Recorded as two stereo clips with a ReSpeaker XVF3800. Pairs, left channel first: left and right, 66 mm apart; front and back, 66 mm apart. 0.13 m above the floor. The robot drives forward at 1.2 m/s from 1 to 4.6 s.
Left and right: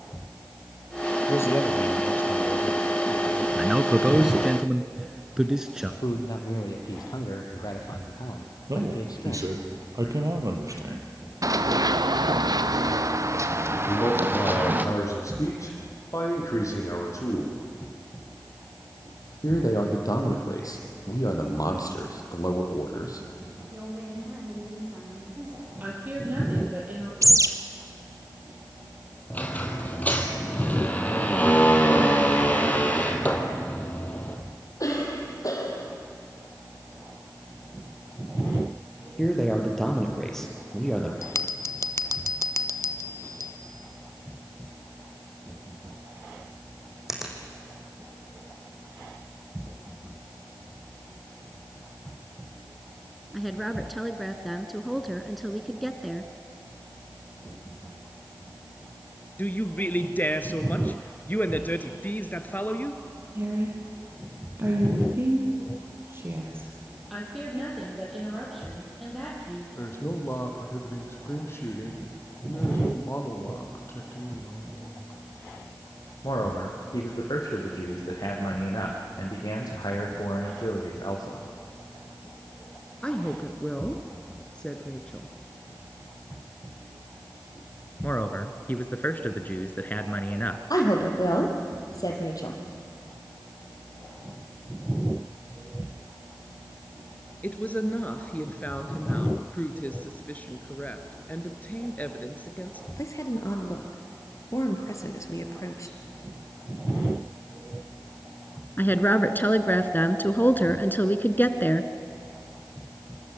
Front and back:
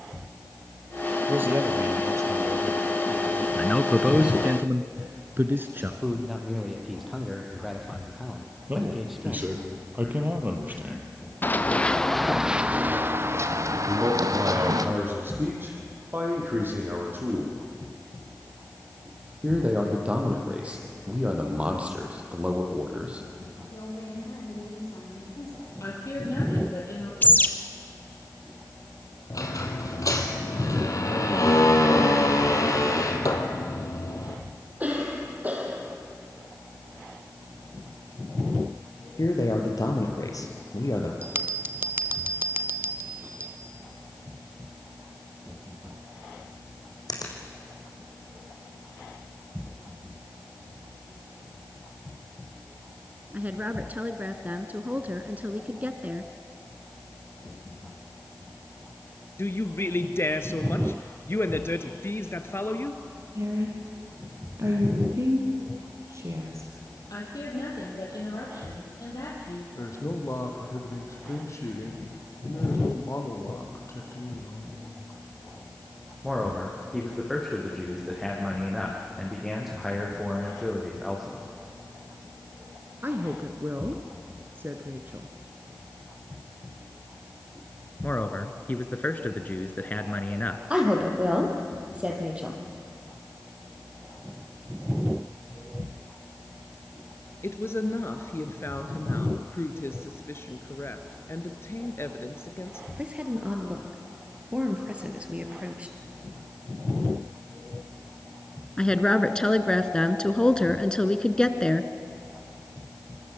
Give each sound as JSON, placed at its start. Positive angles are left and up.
{"t": 1.3, "sound": "a man speaking", "azimuth_deg": 125, "distance_m": 2.0}
{"t": 3.5, "sound": "a man speaking", "azimuth_deg": -15, "distance_m": 1.1}
{"t": 6.0, "sound": "a man speaking", "azimuth_deg": 95, "distance_m": 3.5}
{"t": 8.7, "sound": "a man speaking", "azimuth_deg": -120, "distance_m": 3.5}
{"t": 11.4, "sound": "running footsteps", "azimuth_deg": -60, "distance_m": 1.4}
{"t": 13.8, "sound": "a man speaking", "azimuth_deg": 125, "distance_m": 6.0}
{"t": 19.4, "sound": "a man speaking", "azimuth_deg": 110, "distance_m": 4.0}
{"t": 23.7, "sound": "a woman speaking", "azimuth_deg": -20, "distance_m": 9.0}
{"t": 25.8, "sound": "a woman speaking", "azimuth_deg": -30, "distance_m": 4.0}
{"t": 27.2, "sound": "a bird", "azimuth_deg": -60, "distance_m": 1.4}
{"t": 29.3, "sound": "a squeak", "azimuth_deg": 25, "distance_m": 2.5}
{"t": 34.8, "sound": "a cough", "azimuth_deg": 115, "distance_m": 5.0}
{"t": 39.2, "sound": "a man speaking", "azimuth_deg": 5, "distance_m": 3.5}
{"t": 41.2, "sound": "a bell", "azimuth_deg": 130, "distance_m": 0.6}
{"t": 47.1, "sound": "a finger snap", "azimuth_deg": -10, "distance_m": 4.5}
{"t": 53.3, "sound": "a woman speaking", "azimuth_deg": 175, "distance_m": 1.1}
{"t": 59.4, "sound": "a man speaking", "azimuth_deg": 35, "distance_m": 1.8}
{"t": 63.4, "sound": "a woman speaking", "azimuth_deg": -145, "distance_m": 3.5}
{"t": 67.1, "sound": "a woman speaking", "azimuth_deg": 0, "distance_m": 4.5}
{"t": 69.8, "sound": "a man speaking", "azimuth_deg": 40, "distance_m": 4.5}
{"t": 76.2, "sound": "a man speaking", "azimuth_deg": 95, "distance_m": 4.5}
{"t": 83.0, "sound": "a woman speaking", "azimuth_deg": 155, "distance_m": 1.4}
{"t": 88.0, "sound": "a man speaking", "azimuth_deg": 45, "distance_m": 1.7}
{"t": 90.7, "sound": "a woman speaking", "azimuth_deg": 110, "distance_m": 4.0}
{"t": 97.4, "sound": "a woman speaking", "azimuth_deg": 30, "distance_m": 2.0}
{"t": 103.0, "sound": "a woman speaking", "azimuth_deg": 115, "distance_m": 3.0}
{"t": 108.8, "sound": "a woman speaking", "azimuth_deg": 65, "distance_m": 1.3}